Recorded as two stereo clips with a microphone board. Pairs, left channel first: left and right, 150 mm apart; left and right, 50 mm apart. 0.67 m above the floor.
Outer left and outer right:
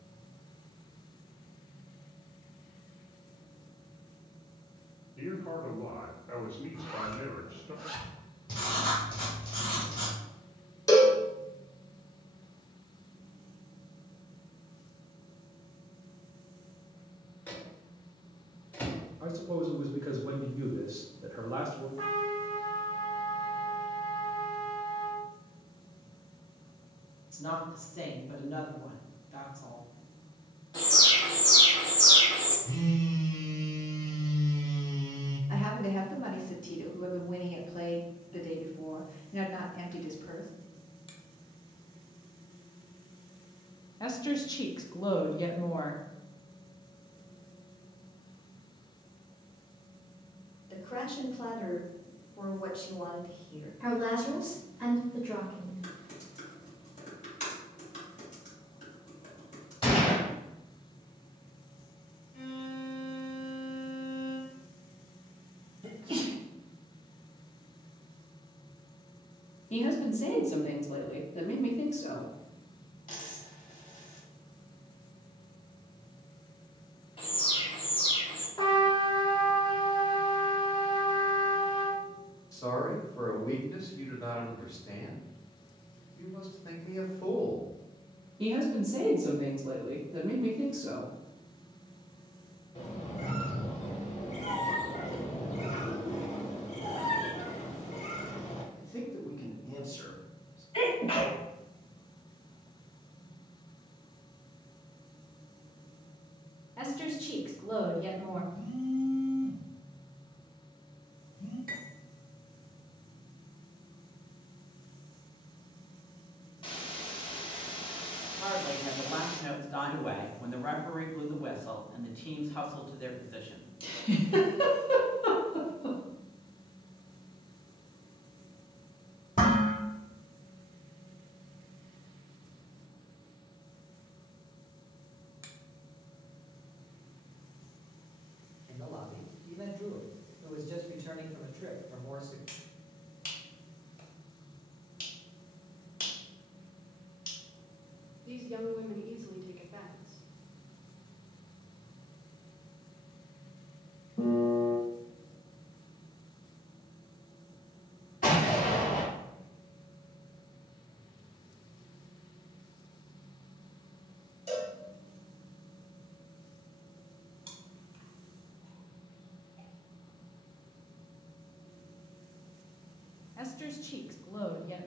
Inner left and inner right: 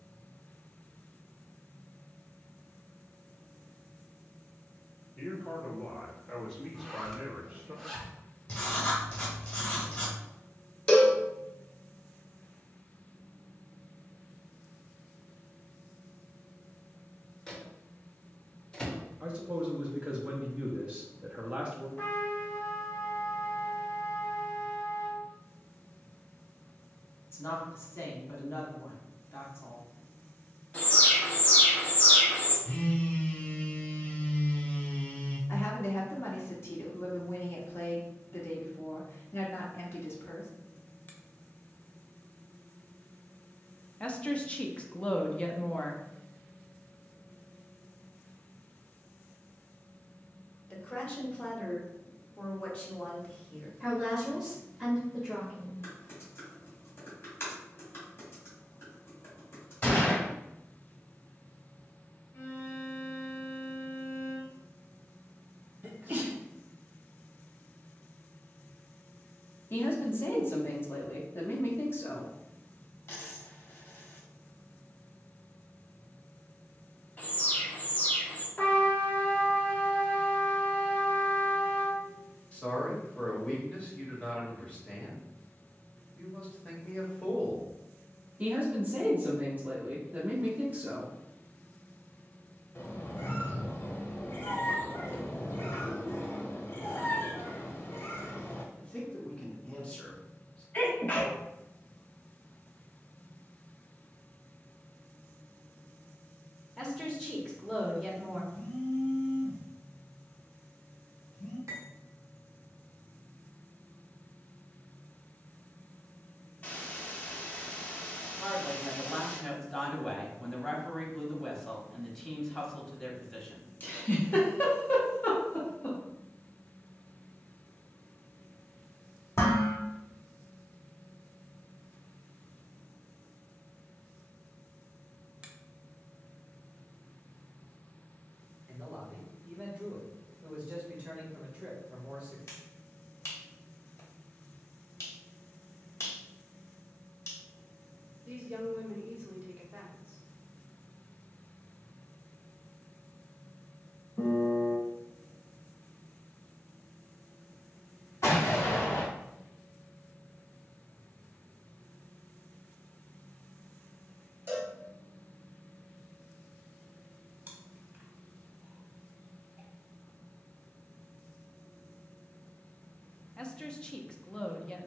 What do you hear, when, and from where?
5.2 s a man speaking: 45° left (ahead or behind), 1.5 m; by 7.7 s 25° right (ahead or behind), 1.3 m
6.7 s a zipper: 5° left (ahead or behind), 0.8 m
8.5 s writing: 35° left (ahead or behind), 1.3 m
10.9 s a cowbell: 20° left (ahead or behind), 0.9 m
17.5 s a microwave: 10° left (ahead or behind), 0.8 m
19.2 s a man speaking: 20° right (ahead or behind), 0.6 m
22.0 s a trumpet: 45° left (ahead or behind), 1.4 m
27.3 s a woman speaking: 55° left (ahead or behind), 1.3 m
30.7 s an alarm: 30° left (ahead or behind), 1.1 m
32.6 s a phone buzzing: 25° left (ahead or behind), 0.6 m
35.5 s a woman speaking: 60° left (ahead or behind), 1.1 m
41.1 s a finger snap: 35° left (ahead or behind), 0.6 m
44.0 s a woman speaking: 25° left (ahead or behind), 0.6 m
50.7 s a woman speaking: 30° left (ahead or behind), 1.3 m
53.8 s a woman speaking: 5° left (ahead or behind), 1.2 m
55.8 s typing on a keyboard: 50° left (ahead or behind), 1.8 m
59.8 s a gunshot: 40° left (ahead or behind), 1.5 m
62.3 s a violin: 60° left (ahead or behind), 1.3 m
65.8 s a sneeze: 35° right (ahead or behind), 1.3 m
69.7 s a woman speaking: 50° left (ahead or behind), 0.9 m
73.1 s a dropped coin: 65° left (ahead or behind), 1.7 m
77.2 s an alarm: 35° left (ahead or behind), 0.8 m
78.6 s a trumpet: 30° left (ahead or behind), 0.8 m
82.5 s a man speaking: 20° left (ahead or behind), 1.2 m
88.4 s a woman speaking: 35° right (ahead or behind), 1.6 m
92.8 s a squeak: 50° left (ahead or behind), 0.7 m
98.8 s a man speaking: 20° left (ahead or behind), 0.9 m
100.7 s a sneeze: 35° left (ahead or behind), 1.0 m
106.8 s a woman speaking: centre (ahead or behind), 0.9 m
108.5 s a phone buzzing: 25° left (ahead or behind), 1.8 m
111.7 s cutlery clinking: 75° right (ahead or behind), 1.0 m
116.6 s a hiss: 35° left (ahead or behind), 0.7 m
118.4 s a woman speaking: 10° left (ahead or behind), 1.1 m
123.8 s a giggle: 35° left (ahead or behind), 1.1 m
129.4 s dishes clattering: 60° left (ahead or behind), 1.4 m
135.4 s a finger snap: 20° right (ahead or behind), 0.6 m
138.7 s a man speaking: 25° right (ahead or behind), 1.1 m
142.5 s a finger snap: 70° left (ahead or behind), 1.1 m
148.2 s a woman speaking: 30° right (ahead or behind), 1.2 m
154.2 s a piano: 45° left (ahead or behind), 0.7 m
158.2 s an explosion: 65° left (ahead or behind), 1.0 m
164.5 s a cowbell: 45° right (ahead or behind), 1.5 m
167.5 s chewing: 40° right (ahead or behind), 0.8 m
173.4 s a woman speaking: 20° left (ahead or behind), 0.6 m